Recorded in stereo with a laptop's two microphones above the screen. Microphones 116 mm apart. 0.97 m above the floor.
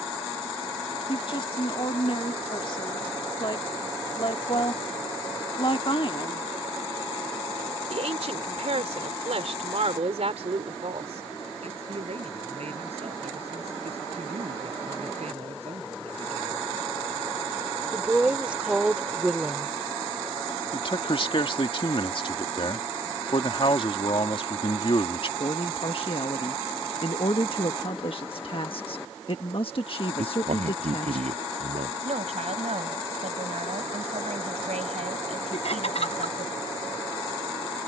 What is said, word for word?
He's just an ordinary person. Like, like, well, like I am. The ancient comparison of flesh to marble is absolutely false. It's the arrangement he made himself ever since he was to you before he came on his own. The boy was called Willem. It took her scarcely two minutes to get there, for the houses were almost within view of each other. Impartiality. In order to accomplish its tasks, it must achieve a certain detachment. No, child, no, said Bernardo, uncovering his gray head as he seated himself with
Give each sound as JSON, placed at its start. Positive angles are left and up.
{"t": 1.1, "sound": "a woman speaking", "side_deg": 50}
{"t": 7.9, "sound": "a woman speaking", "side_deg": -75}
{"t": 11.6, "sound": "a man speaking", "side_deg": -70}
{"t": 17.9, "sound": "a woman speaking", "side_deg": -10}
{"t": 20.7, "sound": "a man speaking", "side_deg": 55}
{"t": 25.4, "sound": "a man speaking", "side_deg": 55}
{"t": 30.2, "sound": "a man speaking", "side_deg": -90}
{"t": 32.0, "sound": "a woman speaking", "side_deg": -85}
{"t": 35.5, "sound": "laughter", "side_deg": 70}